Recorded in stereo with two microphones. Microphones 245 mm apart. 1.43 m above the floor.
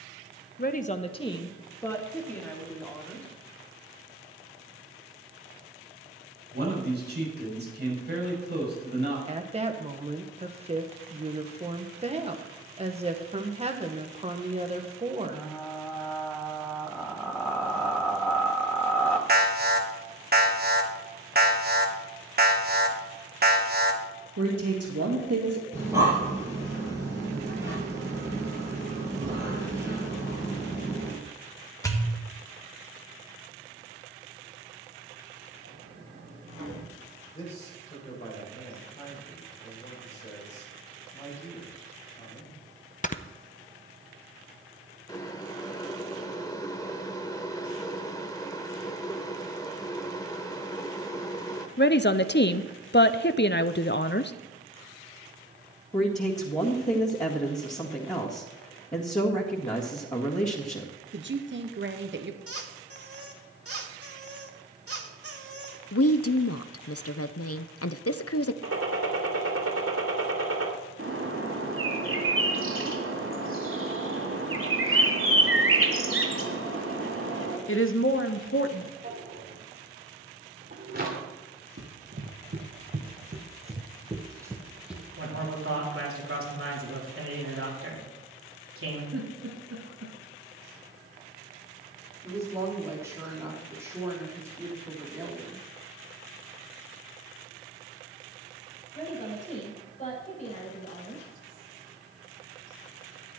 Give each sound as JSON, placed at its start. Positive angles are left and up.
{"t": 0.6, "sound": "a woman speaking", "side_deg": 40, "distance_m": 0.7}
{"t": 6.5, "sound": "a man speaking", "side_deg": -45, "distance_m": 6.5}
{"t": 9.3, "sound": "a woman speaking", "side_deg": -25, "distance_m": 1.3}
{"t": 15.3, "sound": "frying", "side_deg": 5, "distance_m": 1.7}
{"t": 19.3, "sound": "an alarm", "side_deg": -40, "distance_m": 1.4}
{"t": 24.4, "sound": "a man speaking", "side_deg": -80, "distance_m": 2.5}
{"t": 25.7, "sound": "breathing", "side_deg": -10, "distance_m": 6.5}
{"t": 31.8, "sound": "a pop", "side_deg": 15, "distance_m": 1.9}
{"t": 35.6, "sound": "a sliding door", "side_deg": -55, "distance_m": 6.5}
{"t": 37.2, "sound": "a man speaking", "side_deg": 30, "distance_m": 7.0}
{"t": 43.0, "sound": "snoring", "side_deg": 30, "distance_m": 0.6}
{"t": 45.1, "sound": "boiling", "side_deg": 15, "distance_m": 1.2}
{"t": 51.8, "sound": "a woman speaking", "side_deg": 45, "distance_m": 0.6}
{"t": 55.9, "sound": "a man speaking", "side_deg": 30, "distance_m": 1.9}
{"t": 61.1, "sound": "a man speaking", "side_deg": -50, "distance_m": 1.0}
{"t": 62.5, "sound": "a squeak", "side_deg": -65, "distance_m": 1.5}
{"t": 65.9, "sound": "a woman speaking", "side_deg": 70, "distance_m": 0.6}
{"t": 68.6, "sound": "a gunshot", "side_deg": -75, "distance_m": 2.5}
{"t": 71.0, "sound": "a bird", "side_deg": -65, "distance_m": 2.5}
{"t": 77.7, "sound": "a woman speaking", "side_deg": 55, "distance_m": 1.1}
{"t": 79.0, "sound": "a drawer", "side_deg": -40, "distance_m": 3.0}
{"t": 81.8, "sound": "running footsteps", "side_deg": -55, "distance_m": 2.5}
{"t": 85.2, "sound": "a man speaking", "side_deg": -60, "distance_m": 4.0}
{"t": 89.1, "sound": "a giggle", "side_deg": -75, "distance_m": 6.0}
{"t": 92.2, "sound": "a woman speaking", "side_deg": -10, "distance_m": 3.5}
{"t": 98.9, "sound": "a woman speaking", "side_deg": 30, "distance_m": 6.5}